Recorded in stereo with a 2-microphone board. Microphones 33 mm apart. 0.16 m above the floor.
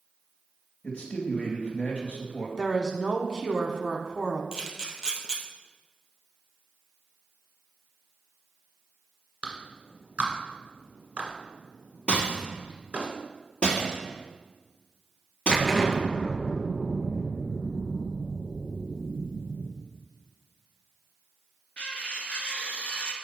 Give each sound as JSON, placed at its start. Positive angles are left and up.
{"t": 0.8, "sound": "a man speaking", "side_deg": 40, "distance_m": 2.5}
{"t": 2.6, "sound": "a woman speaking", "side_deg": -20, "distance_m": 1.0}
{"t": 4.5, "sound": "a camera shutter", "side_deg": -15, "distance_m": 1.4}
{"t": 9.4, "sound": "a clap", "side_deg": -40, "distance_m": 1.8}
{"t": 12.1, "sound": "a rattle", "side_deg": 30, "distance_m": 2.0}
{"t": 15.5, "sound": "an explosion", "side_deg": 15, "distance_m": 1.5}
{"t": 21.8, "sound": "cutlery clinking", "side_deg": 45, "distance_m": 1.2}